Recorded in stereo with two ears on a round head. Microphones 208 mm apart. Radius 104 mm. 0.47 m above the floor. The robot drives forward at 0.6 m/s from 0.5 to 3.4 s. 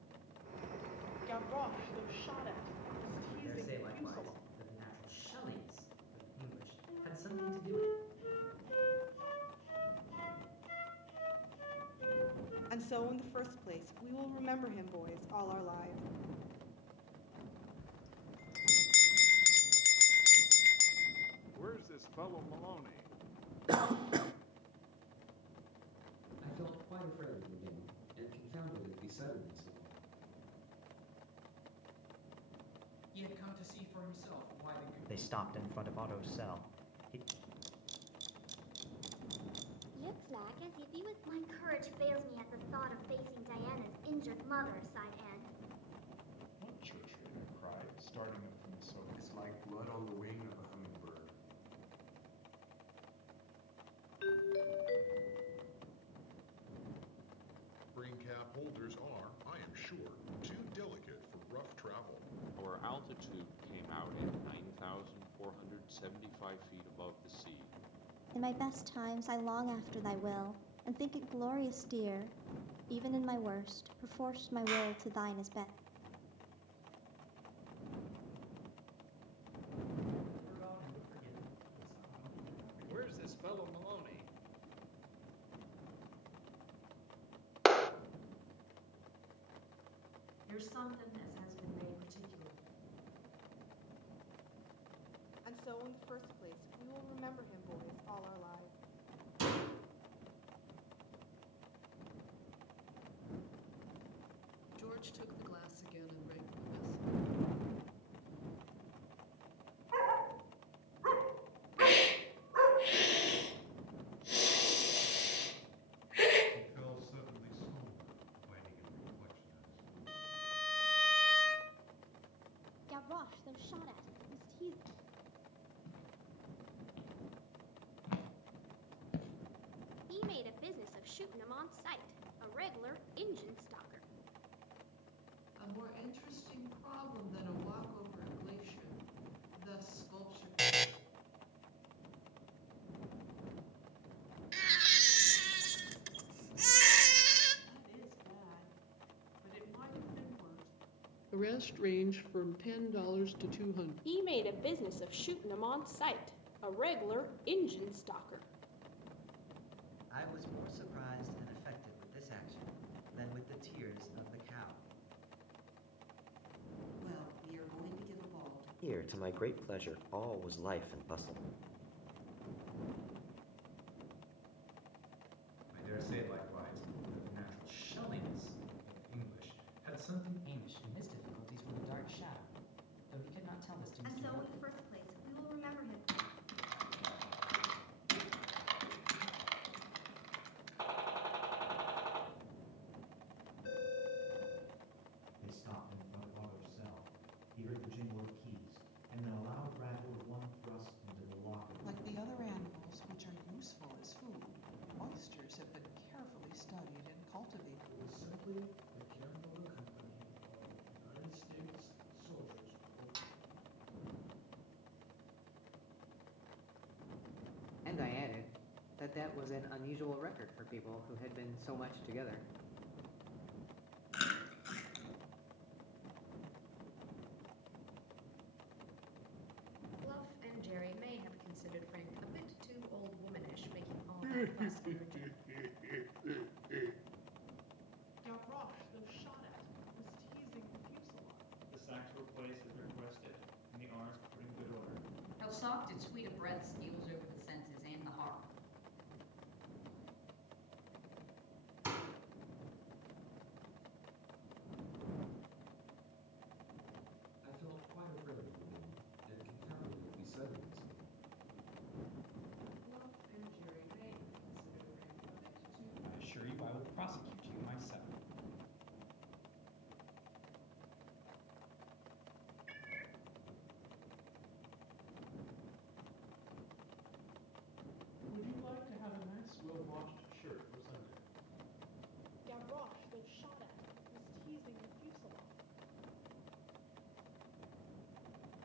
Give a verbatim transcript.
Gavroche, though shot at, was teasing D'Orsay, likewise, that the natural shellings of English had something to do with it. And so, in the first place, we will remember him, boys, all our lives. Where's this fellow Maloney? I felt quite afraid of him again, and confoundedly besotted myself. He had come to see for himself why the good... They stopped in front of Otto's cell. He... Looks like as if he was... My courage fails me at the thought of facing Diana's injured mother, sighed Anne. What, Churchill? I cried, starting up from the sofa. It's like blood on the wing of a hummingbird. Spring cap holders are, I am sure, too delicate for rough travel. Our altitude came out at nine thousand four hundred seventy-five feet above the sea. In my best times I long after thy will, and think it glorious dear. Even in my worst, perforce my will to thine is best. Where's this fellow Maloney? Here's something as has been made particular. And so, in the first place, we will remember him, boys, all our lives. George took the glass again and rang for the vessel. Gavroche, though shot at, was teasing. He made a business of shooting him on sight, a regular engine stalker. A more interesting problem than a walk over a glacier, thus sculpture. The rest range from ten dollars to two hundred dollars. He made a business of shooting them on sight, a regular engine stalker. I was more surprised and affected with this action than with the tears of the cow. Well, we are going to give a ball. Here, to my great pleasure, all was life and bustle. I dare say likewise that the natural shellings of English had something Hamish in his difficulties with a dark shadow, though he could not tell this to Mister And so, in the first place, we will remember him. They stopped in front of Otto's cell. He heard the jingle of keys, and then a loud rattle of one thrust into the lock of the... Like the other animals which are useful as food, oysters have been carefully studied and cultivated. It was simply the careful company of United States soldiers. And I added that that was an unusual record for people who had been so much together. Fluff and Jerry may have considered Frank a bit too old womanish, making all that fuss over Jim. Gavroche, though shot at, was teasing the fuselage. The sacks were placed as requested, and the arms put in good order. How soft and sweet a breath steals over the senses and the heart. I felt quite afraid of him, and confoundedly besotted myself. Fluff and Jerry may have considered Frank a bit too... I assure you I will prosecute you myself. Would you like to have a nice, well-washed shirt for Sunday? Gavroche, though shot at, was teasing the fuselage.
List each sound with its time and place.
1.3 s a woman speaking: 5° left (ahead or behind), 3.5 m; by 4.3 s 10° left (ahead or behind), 2 m
3.3 s a man speaking: 10° left (ahead or behind), 5.5 m
6.9 s a flute: 30° left (ahead or behind), 3.5 m
12.7 s a woman speaking: 30° left (ahead or behind), 1.2 m
17.8 s a bell: 60° left (ahead or behind), 0.8 m
21.6 s a man speaking: 10° left (ahead or behind), 0.8 m
23.7 s a cough: 20° right (ahead or behind), 1.0 m
26.4 s a man speaking: 25° right (ahead or behind), 7 m
33.1 s a man speaking: 55° left (ahead or behind), 3.5 m
35.1 s a man speaking: 5° left (ahead or behind), 1.7 m
37.3 s a camera shutter: 15° right (ahead or behind), 0.5 m
40.0 s a woman speaking: 20° right (ahead or behind), 1.1 m
41.2 s a woman speaking: 55° right (ahead or behind), 2 m
46.6 s a man speaking: 25° left (ahead or behind), 2.5 m
49.2 s a man speaking: 15° left (ahead or behind), 4.5 m
54.2 s a doorbell: 55° left (ahead or behind), 2.0 m
58.0 s a man speaking: 50° left (ahead or behind), 1.5 m
62.6 s a man speaking: 20° left (ahead or behind), 0.8 m
68.3 s a woman speaking: 15° right (ahead or behind), 0.7 m
74.7 s a clap: 50° right (ahead or behind), 4 m
80.4 s a man speaking: 45° right (ahead or behind), 9.5 m
82.9 s a man speaking: 40° right (ahead or behind), 2 m
87.7 s a clap: centre (ahead or behind), 1.0 m
90.5 s a woman speaking: 55° right (ahead or behind), 5 m
95.5 s a woman speaking: 20° left (ahead or behind), 1.5 m
99.4 s a door slam: 60° right (ahead or behind), 8 m
104.8 s a woman speaking: 65° left (ahead or behind), 1.8 m
109.9 s a dog barking: 65° right (ahead or behind), 2 m
111.8 s a hiss: 50° left (ahead or behind), 3.5 m
116.5 s a man speaking: 65° left (ahead or behind), 8.5 m
120.1 s a violin: centre (ahead or behind), 1.2 m
122.9 s a woman speaking: 15° right (ahead or behind), 0.8 m
124.8 s footsteps: 85° left, 4.5 m; by 130.4 s 65° right (ahead or behind), 0.9 m
130.1 s a woman speaking: 55° right (ahead or behind), 1.1 m
135.6 s a woman speaking: 65° left (ahead or behind), 5.5 m
140.6 s a buzzer: centre (ahead or behind), 0.6 m
144.5 s a baby crying: 60° right (ahead or behind), 1.2 m
147.7 s a woman speaking: 60° left (ahead or behind), 3.5 m
151.3 s a woman speaking: 35° left (ahead or behind), 1.0 m
154.1 s a woman speaking: 25° left (ahead or behind), 1.2 m
160.1 s a man speaking: 60° right (ahead or behind), 3 m
167.0 s a woman speaking: 30° right (ahead or behind), 4.5 m
168.8 s a man speaking: 10° left (ahead or behind), 1.4 m
175.7 s a man speaking: 65° right (ahead or behind), 8 m
180.4 s a man speaking: 20° left (ahead or behind), 4 m
184.0 s a woman speaking: 65° left (ahead or behind), 2.5 m
186.1 s typing on a keyboard: 60° right (ahead or behind), 1.8 m
190.8 s a gunshot: 15° right (ahead or behind), 3 m
193.7 s a phone ringing: 75° left (ahead or behind), 5 m
195.4 s a man speaking: 65° right (ahead or behind), 9.5 m
201.8 s a woman speaking: 15° left (ahead or behind), 3 m
207.9 s a man speaking: 65° right (ahead or behind), 7 m
213.2 s a snare drum: 20° right (ahead or behind), 1.8 m
217.8 s a man speaking: 10° left (ahead or behind), 1.3 m
224.1 s chewing: 50° left (ahead or behind), 2.5 m
230.0 s a woman speaking: 55° right (ahead or behind), 2.5 m
234.2 s laughter: 35° right (ahead or behind), 0.9 m
238.2 s a woman speaking: 60° left (ahead or behind), 5 m
241.7 s a man speaking: 35° right (ahead or behind), 10 m
245.4 s a woman speaking: 45° left (ahead or behind), 4 m
251.8 s a door slam: 10° right (ahead or behind), 2.5 m
257.4 s a man speaking: 70° right (ahead or behind), 9.5 m
262.8 s a woman speaking: 40° right (ahead or behind), 6.5 m
266.0 s a man speaking: 30° left (ahead or behind), 2.5 m
272.7 s a cat meowing: 5° right (ahead or behind), 1.0 m
278.3 s a woman speaking: 15° left (ahead or behind), 4 m
282.5 s a woman speaking: 20° right (ahead or behind), 1.4 m